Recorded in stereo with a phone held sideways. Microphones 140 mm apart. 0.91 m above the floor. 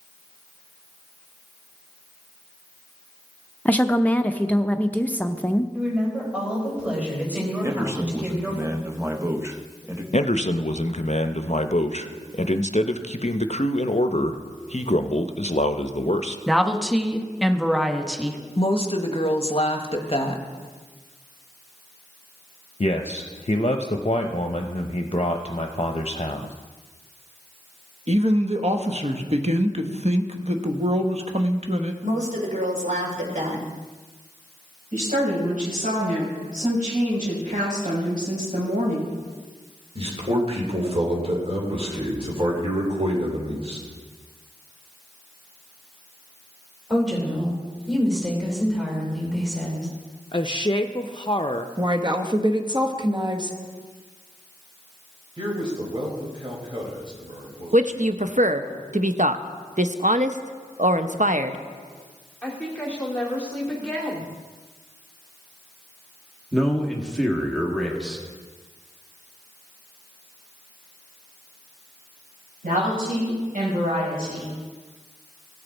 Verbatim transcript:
I shall go mad if you don't let me do something. Remember all the pleasure that's in your heart to give your command of my boat, and Anderson was in command of my boat, and instead of keeping the crew in order, he grumbled as loud as the worst. Novelty and variety. Most of the girls laughed at that. Yes, he loves the white woman whom he brought to my father's house. Even the officers began to think that the world was coming to an end. Most of the girls laughed at that. She started when she saw him. Some change had passed on him since the morning. These poor people fell into ambuscades of our Iroquois enemies. Oh, General, you mistake us entirely, they said. A shape of horror. Why, the alphabet itself connives. Here was the wealth of Calcutta as the Which do you prefer to be thought, dishonest or inspired? I think I shall never sleep again. No inferior race. Novelty and variety.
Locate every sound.
3.6 s a woman speaking: 10° left (ahead or behind), 0.6 m
5.7 s a woman speaking: 10° right (ahead or behind), 4.5 m
7.6 s a man speaking: 20° right (ahead or behind), 1.3 m
10.1 s a man speaking: 55° left (ahead or behind), 0.6 m
16.5 s a woman speaking: centre (ahead or behind), 1.0 m
18.6 s a woman speaking: 45° left (ahead or behind), 1.1 m
22.8 s a man speaking: 45° left (ahead or behind), 0.6 m
28.1 s a man speaking: 50° right (ahead or behind), 1.1 m
32.0 s a woman speaking: 70° right (ahead or behind), 3 m
34.9 s a woman speaking: 70° right (ahead or behind), 6 m
40.0 s a man speaking: 45° right (ahead or behind), 3.5 m
46.9 s a woman speaking: centre (ahead or behind), 4 m
50.3 s a woman speaking: 35° left (ahead or behind), 0.5 m
51.8 s a woman speaking: 30° right (ahead or behind), 1.2 m
55.4 s a man speaking: 40° right (ahead or behind), 4.5 m
57.7 s a man speaking: 60° right (ahead or behind), 0.7 m
62.4 s a woman speaking: 10° left (ahead or behind), 3 m
66.5 s a man speaking: 5° left (ahead or behind), 1.8 m
72.6 s a woman speaking: 80° right, 5.5 m